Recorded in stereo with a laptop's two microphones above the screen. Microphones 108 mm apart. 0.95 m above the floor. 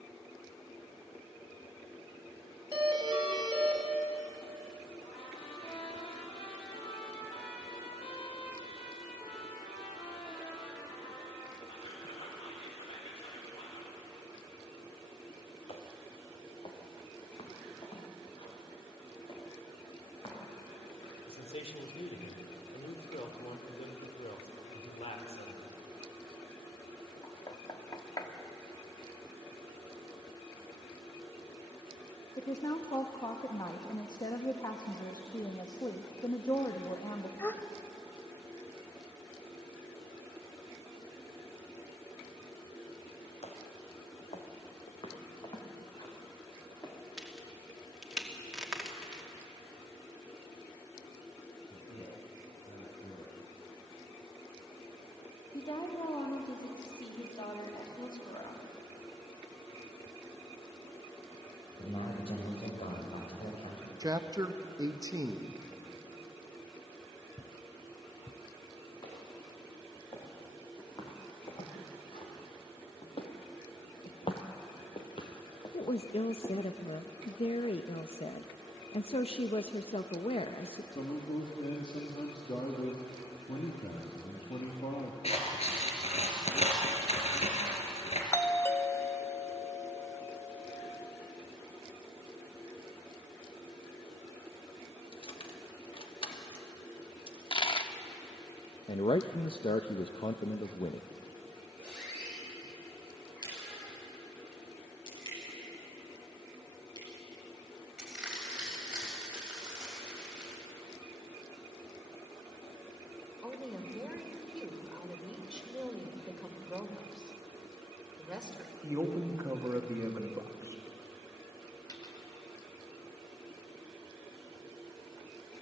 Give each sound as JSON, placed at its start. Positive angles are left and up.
{"t": 2.7, "sound": "a doorbell", "side_deg": -50, "distance_m": 2.5}
{"t": 5.0, "sound": "a trumpet", "side_deg": 55, "distance_m": 7.0}
{"t": 11.7, "sound": "whispering", "side_deg": 60, "distance_m": 1.7}
{"t": 15.7, "sound": "footsteps", "side_deg": 60, "distance_m": 3.0}
{"t": 21.3, "sound": "a man speaking", "side_deg": 65, "distance_m": 3.0}
{"t": 27.2, "sound": "knocking", "side_deg": 40, "distance_m": 1.5}
{"t": 32.4, "sound": "a woman speaking", "side_deg": 40, "distance_m": 1.3}
{"t": 37.4, "sound": "a gasp", "side_deg": 15, "distance_m": 1.3}
{"t": 43.4, "sound": "footsteps", "side_deg": 70, "distance_m": 3.0}
{"t": 47.2, "sound": "a crack", "side_deg": -5, "distance_m": 2.5}
{"t": 51.7, "sound": "a man speaking", "side_deg": 65, "distance_m": 8.0}
{"t": 55.5, "sound": "a woman speaking", "side_deg": 45, "distance_m": 2.0}
{"t": 61.8, "sound": "a man speaking", "side_deg": 65, "distance_m": 5.5}
{"t": 64.0, "sound": "a man speaking", "side_deg": -35, "distance_m": 0.9}
{"t": 67.4, "sound": "footsteps", "side_deg": -15, "distance_m": 0.9}
{"t": 69.0, "sound": "footsteps", "side_deg": 35, "distance_m": 5.0}
{"t": 75.7, "sound": "a woman speaking", "side_deg": 65, "distance_m": 0.6}
{"t": 80.9, "sound": "a man speaking", "side_deg": 50, "distance_m": 2.5}
{"t": 85.2, "sound": "scissors", "side_deg": 75, "distance_m": 3.0}
{"t": 88.3, "sound": "a doorbell", "side_deg": 25, "distance_m": 0.8}
{"t": 95.1, "sound": "keys jangling", "side_deg": 55, "distance_m": 1.4}
{"t": 97.3, "sound": "a dropped coin", "side_deg": 50, "distance_m": 0.9}
{"t": 98.9, "sound": "a man speaking", "side_deg": 55, "distance_m": 0.6}
{"t": 101.8, "sound": "a squeak", "side_deg": 10, "distance_m": 9.0}
{"t": 103.4, "sound": "a crack", "side_deg": 45, "distance_m": 8.5}
{"t": 108.0, "sound": "crushing", "side_deg": -10, "distance_m": 5.5}
{"t": 113.4, "sound": "a woman speaking", "side_deg": -10, "distance_m": 2.5}
{"t": 118.8, "sound": "a man speaking", "side_deg": -30, "distance_m": 1.5}
{"t": 121.9, "sound": "a dropped coin", "side_deg": 40, "distance_m": 1.8}